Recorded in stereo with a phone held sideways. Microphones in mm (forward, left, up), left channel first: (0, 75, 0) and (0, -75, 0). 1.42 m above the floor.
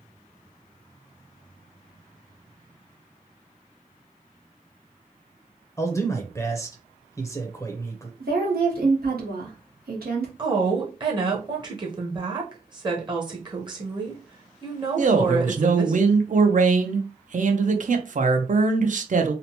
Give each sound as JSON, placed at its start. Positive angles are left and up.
{"t": 5.8, "sound": "a man speaking", "side_deg": 20, "distance_m": 0.6}
{"t": 8.2, "sound": "a woman speaking", "side_deg": -80, "distance_m": 1.1}
{"t": 10.4, "sound": "a woman speaking", "side_deg": -30, "distance_m": 0.8}
{"t": 15.0, "sound": "a man speaking", "side_deg": -55, "distance_m": 0.5}